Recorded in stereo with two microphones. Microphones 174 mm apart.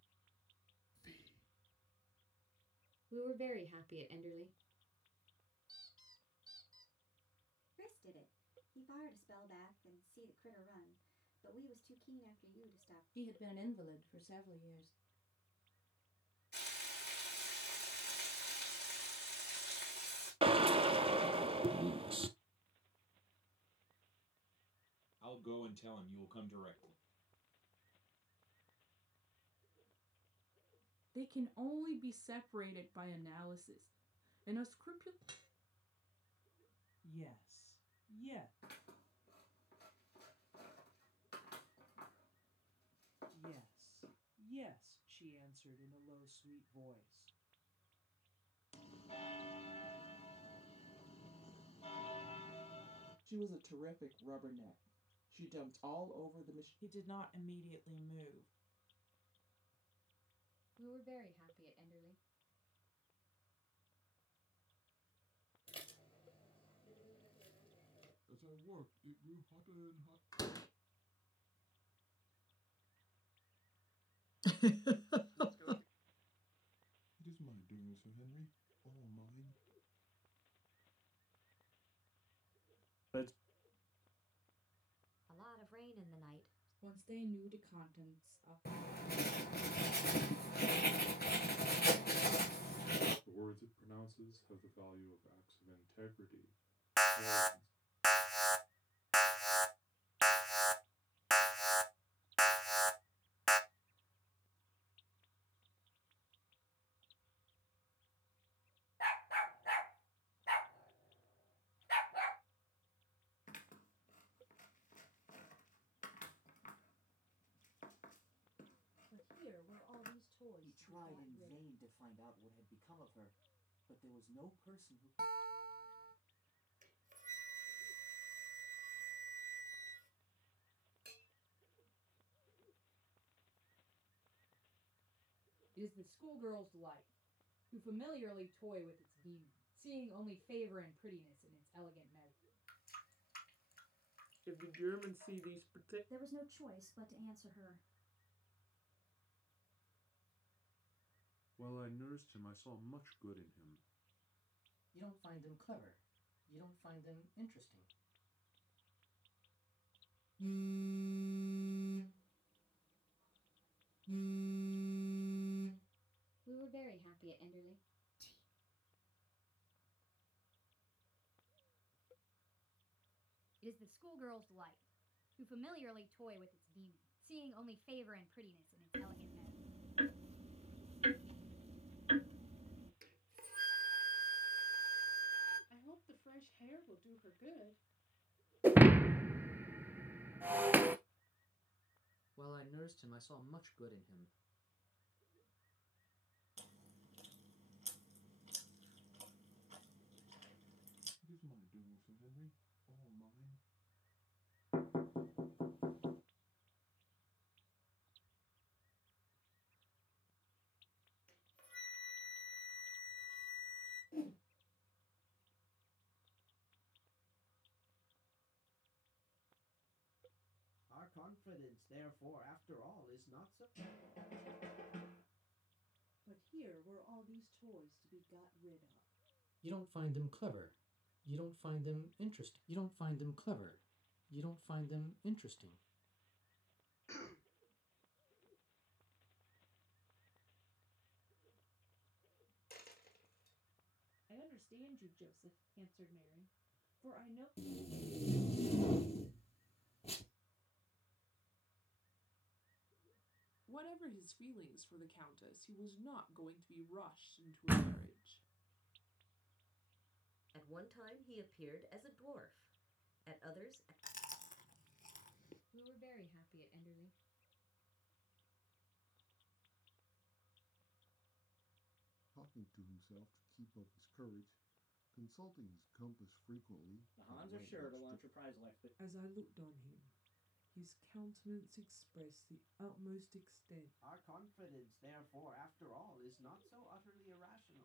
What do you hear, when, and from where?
0.9 s whispering: 20° left (ahead or behind), 1.8 m
3.1 s a woman speaking: 40° right (ahead or behind), 1.4 m
5.7 s a squeak: 20° right (ahead or behind), 1.3 m
7.8 s a woman speaking: 70° left (ahead or behind), 5 m
13.2 s a woman speaking: 65° left (ahead or behind), 3.5 m
16.5 s frying: 75° left (ahead or behind), 5 m
20.4 s a drill: 35° right (ahead or behind), 0.7 m
25.2 s a man speaking: 35° left (ahead or behind), 3.5 m
31.1 s a woman speaking: 20° right (ahead or behind), 1.7 m
35.2 s dripping: 25° right (ahead or behind), 1.0 m
37.0 s a woman speaking: 40° left (ahead or behind), 1.7 m
38.6 s scissors: 75° left (ahead or behind), 4 m
43.3 s a woman speaking: 40° right (ahead or behind), 2.5 m
48.7 s a bell: 35° left (ahead or behind), 0.9 m
53.3 s a woman speaking: 20° right (ahead or behind), 3.5 m
56.8 s a woman speaking: 40° left (ahead or behind), 1.6 m
60.8 s a woman speaking: centre (ahead or behind), 4.5 m
65.7 s dishes clattering: 30° left (ahead or behind), 1.8 m
68.3 s a man speaking: 35° right (ahead or behind), 1.4 m
70.3 s a door slam: 20° left (ahead or behind), 0.8 m
74.4 s a giggle: 25° left (ahead or behind), 0.7 m
77.2 s a man speaking: 40° left (ahead or behind), 1.6 m
83.1 s hammering: 20° left (ahead or behind), 0.9 m
85.3 s a woman speaking: centre (ahead or behind), 1.5 m
86.8 s a woman speaking: 40° right (ahead or behind), 2 m
88.7 s writing: 65° left (ahead or behind), 1.8 m
93.2 s a man speaking: 75° left (ahead or behind), 4.5 m
97.0 s an alarm: centre (ahead or behind), 0.8 m
109.0 s a dog barking: 65° left (ahead or behind), 3 m
113.5 s scissors: 50° left (ahead or behind), 1.1 m
119.1 s a woman speaking: 25° left (ahead or behind), 3.5 m
120.6 s a man speaking: 10° left (ahead or behind), 4 m
125.2 s a guitar: 65° right (ahead or behind), 1.0 m
126.8 s a flute: 50° right (ahead or behind), 1.6 m
131.1 s a bell: 60° right (ahead or behind), 3 m
135.8 s a woman speaking: 10° right (ahead or behind), 3.5 m
142.7 s a running tap: 60° left (ahead or behind), 1.7 m
144.5 s a woman speaking: 15° right (ahead or behind), 1.2 m
146.1 s a woman speaking: 20° right (ahead or behind), 1.9 m
151.6 s a man speaking: 15° left (ahead or behind), 1.1 m
154.9 s a man speaking: 75° left (ahead or behind), 5 m
160.4 s a phone buzzing: 30° left (ahead or behind), 3 m
166.5 s a woman speaking: 30° left (ahead or behind), 3.5 m
168.2 s whispering: 75° left (ahead or behind), 5.5 m
173.6 s a woman speaking: 5° right (ahead or behind), 1.1 m
178.9 s ticking: 35° right (ahead or behind), 0.8 m
183.0 s a flute: 60° right (ahead or behind), 0.8 m
185.7 s a woman speaking: 50° left (ahead or behind), 2 m
188.6 s breaking glass: 10° right (ahead or behind), 0.5 m
192.4 s a man speaking: 25° left (ahead or behind), 1.6 m
196.6 s chewing: 40° right (ahead or behind), 2 m
201.2 s a man speaking: 5° right (ahead or behind), 2 m
204.7 s knocking: 30° left (ahead or behind), 2 m
211.3 s a flute: 10° left (ahead or behind), 2.5 m
214.1 s a whoosh: 60° left (ahead or behind), 1.4 m
220.9 s a man speaking: 50° left (ahead or behind), 3 m
223.8 s knocking: 50° left (ahead or behind), 2.5 m
226.3 s a woman speaking: 35° right (ahead or behind), 2 m
229.6 s a man speaking: 35° right (ahead or behind), 1.3 m
232.7 s a man speaking: 30° left (ahead or behind), 1.3 m
237.1 s a cough: 15° left (ahead or behind), 4 m
242.7 s a dropped coin: 65° left (ahead or behind), 1.7 m
244.3 s a woman speaking: 10° right (ahead or behind), 2.5 m
247.6 s tape being pulled: 35° left (ahead or behind), 1.3 m
253.7 s a woman speaking: 30° left (ahead or behind), 1.3 m
257.7 s a door slam: 10° right (ahead or behind), 0.8 m
260.5 s a woman speaking: centre (ahead or behind), 1.6 m
264.0 s chewing: 50° left (ahead or behind), 0.7 m
265.7 s a woman speaking: 60° left (ahead or behind), 2.5 m
272.4 s a man speaking: 20° left (ahead or behind), 1.1 m
277.2 s a man speaking: 70° left (ahead or behind), 4 m
279.0 s a woman speaking: 15° right (ahead or behind), 1.6 m
284.0 s a man speaking: 5° left (ahead or behind), 4.5 m